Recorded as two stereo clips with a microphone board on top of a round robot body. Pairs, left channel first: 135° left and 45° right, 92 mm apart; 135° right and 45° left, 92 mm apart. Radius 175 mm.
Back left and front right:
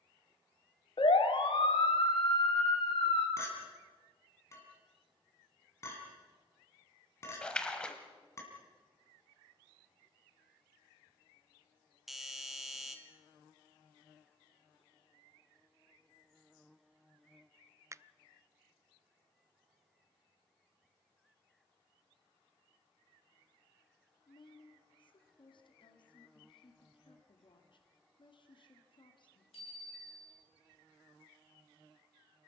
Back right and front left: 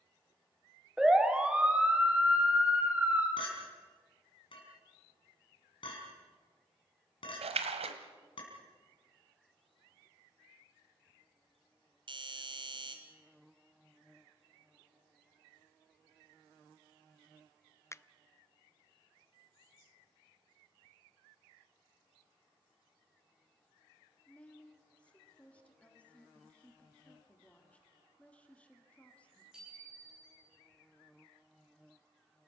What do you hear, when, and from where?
1.0 s a siren: 125° left, 2.5 m; by 3.3 s 115° left, 4.5 m
3.4 s a clink: 165° right, 4 m
7.4 s a splash: 55° left, 1.0 m
12.1 s a doorbell: 40° left, 2 m
17.9 s a finger snap: 90° right, 0.6 m
24.3 s a woman speaking: 150° left, 2 m
29.5 s a bicycle bell: 125° left, 8 m